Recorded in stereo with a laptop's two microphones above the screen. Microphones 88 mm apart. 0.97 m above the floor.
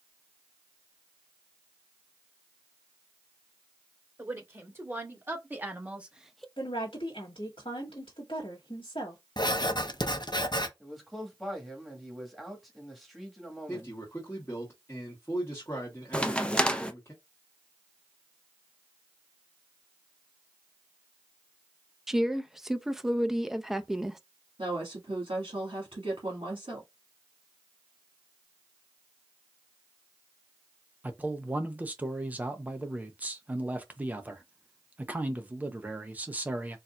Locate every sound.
4.2 s a woman speaking: 30° right (ahead or behind), 2.5 m; by 6.5 s 5° left (ahead or behind), 0.6 m
6.6 s a woman speaking: 75° left (ahead or behind), 1.5 m
9.4 s writing: 55° left (ahead or behind), 0.7 m
10.8 s a man speaking: centre (ahead or behind), 1.5 m
13.7 s a man speaking: 25° left (ahead or behind), 1.2 m
16.1 s a crack: 10° left (ahead or behind), 0.6 m
22.1 s a woman speaking: 5° right (ahead or behind), 0.6 m
24.6 s a woman speaking: 80° right, 1.6 m
31.0 s a man speaking: 15° right (ahead or behind), 0.6 m